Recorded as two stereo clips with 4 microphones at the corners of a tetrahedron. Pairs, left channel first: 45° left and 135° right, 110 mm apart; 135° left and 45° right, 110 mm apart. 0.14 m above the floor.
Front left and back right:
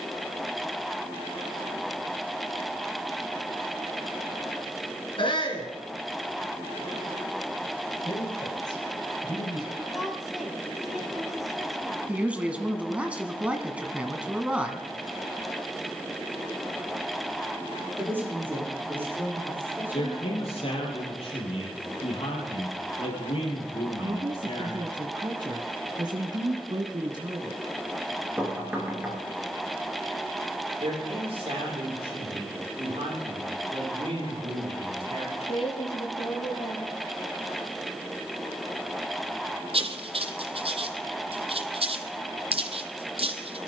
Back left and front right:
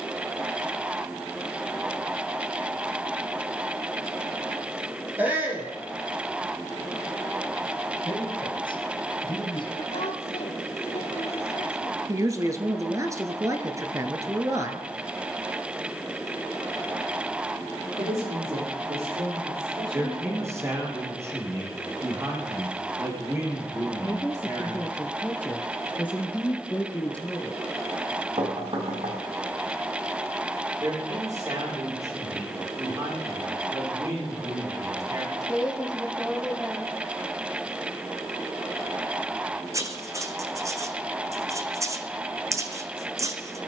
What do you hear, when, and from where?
5.2 s a shout: 25° left, 2.5 m
8.1 s a man speaking: 95° left, 4 m
9.8 s a woman speaking: 140° left, 3.5 m
12.1 s a man speaking: 65° right, 1.6 m
18.0 s a woman speaking: 60° right, 9.5 m
19.9 s a man speaking: 20° left, 5 m
23.9 s a woman speaking: 155° right, 1.5 m
28.4 s knocking: 65° right, 3 m
30.8 s a man speaking: 100° right, 8 m
35.4 s a woman speaking: 40° left, 5.5 m
39.7 s writing: 105° right, 1.2 m